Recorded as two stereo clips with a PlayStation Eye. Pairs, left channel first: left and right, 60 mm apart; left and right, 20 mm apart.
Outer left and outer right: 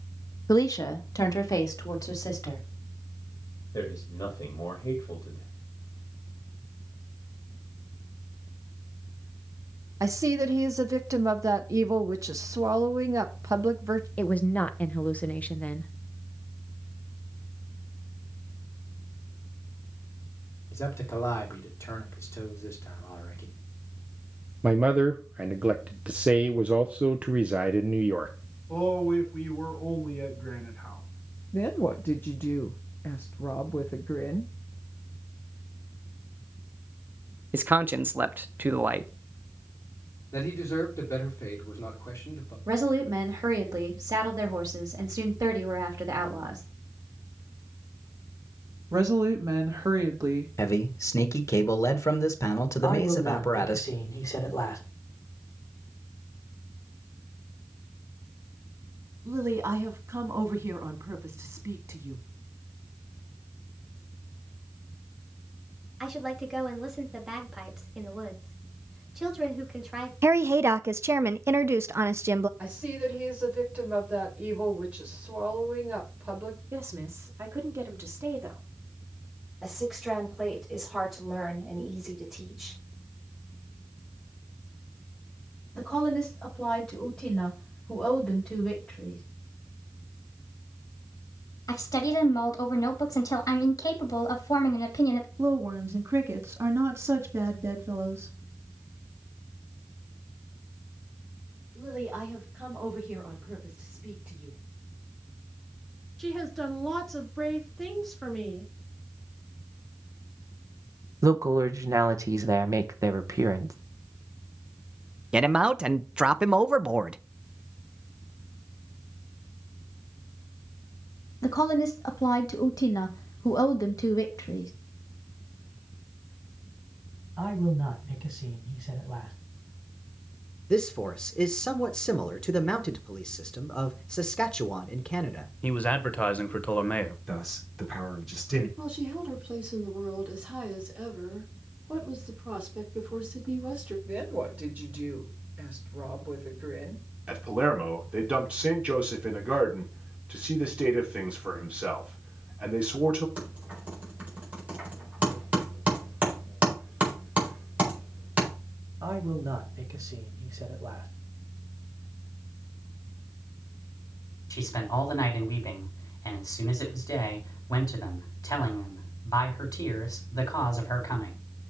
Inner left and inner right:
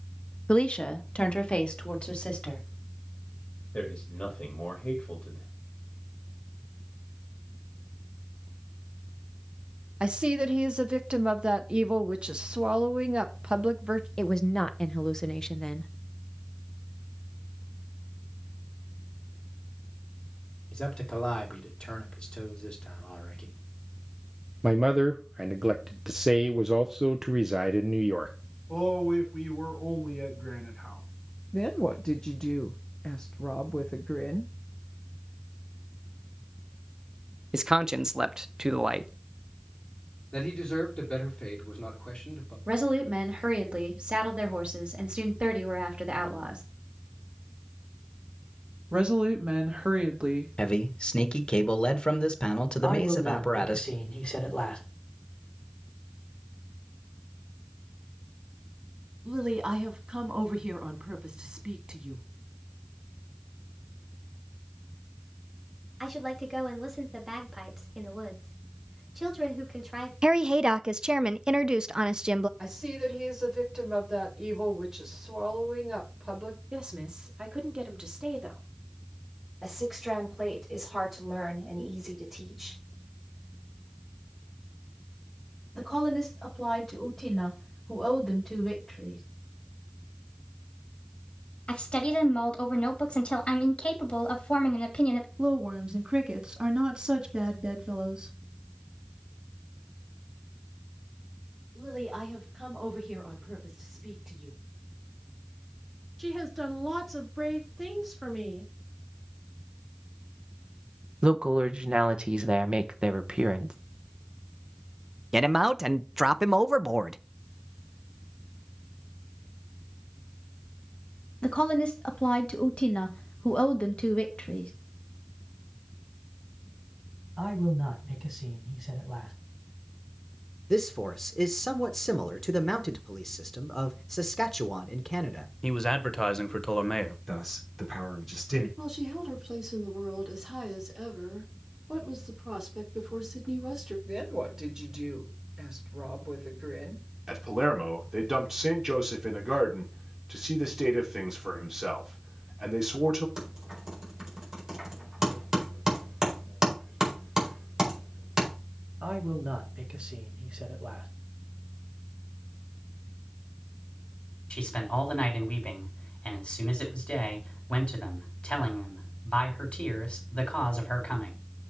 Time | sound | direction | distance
0.5 | a woman speaking | 85° left | 0.9 m
3.7 | a man speaking | 85° left | 2 m
10.0 | a woman speaking | 60° right (ahead or behind) | 0.8 m
14.2 | a woman speaking | 25° left (ahead or behind) | 0.8 m
20.7 | a man speaking | 55° left (ahead or behind) | 3 m
24.6 | a man speaking | 20° right (ahead or behind) | 0.6 m
28.7 | a man speaking | 15° left (ahead or behind) | 5.5 m
31.5 | a woman speaking | 35° left (ahead or behind) | 0.7 m
37.5 | a man speaking | 35° right (ahead or behind) | 0.6 m
40.3 | a man speaking | 60° left (ahead or behind) | 3 m
42.7 | a woman speaking | 80° right | 2.5 m
48.9 | a woman speaking | 75° right (ahead or behind) | 2 m
50.6 | a man speaking | 60° left (ahead or behind) | 1.2 m
52.8 | a man speaking | 70° left (ahead or behind) | 3 m
59.2 | a woman speaking | 55° right (ahead or behind) | 2 m
66.0 | a woman speaking | 5° right (ahead or behind) | 2.5 m
70.2 | a woman speaking | 45° right (ahead or behind) | 0.6 m
72.6 | a woman speaking | 25° right (ahead or behind) | 4.5 m
76.7 | a woman speaking | 45° right (ahead or behind) | 2.5 m
79.6 | a woman speaking | 5° right (ahead or behind) | 5 m
85.8 | a woman speaking | 15° left (ahead or behind) | 4.5 m
91.7 | a woman speaking | 80° left | 2.5 m
95.4 | a woman speaking | 55° right (ahead or behind) | 2.0 m
101.8 | a woman speaking | 20° right (ahead or behind) | 4 m
106.2 | a woman speaking | 5° left (ahead or behind) | 1.8 m
111.2 | a woman speaking | 60° right (ahead or behind) | 1.0 m
115.3 | a man speaking | 15° right (ahead or behind) | 0.6 m
121.4 | a woman speaking | 75° left (ahead or behind) | 1.2 m
127.4 | a man speaking | 5° right (ahead or behind) | 5.5 m
130.7 | a man speaking | 10° left (ahead or behind) | 0.8 m
135.6 | a man speaking | 25° left (ahead or behind) | 0.9 m
137.3 | a man speaking | centre (ahead or behind) | 4 m
138.8 | a woman speaking | 20° right (ahead or behind) | 3 m
144.1 | a woman speaking | 25° right (ahead or behind) | 4.5 m
147.3 | a man speaking | 20° right (ahead or behind) | 3.5 m
153.4 | typing on a keyboard | 25° right (ahead or behind) | 4.5 m
159.0 | a man speaking | 65° right (ahead or behind) | 2 m
164.5 | a man speaking | 85° left | 3 m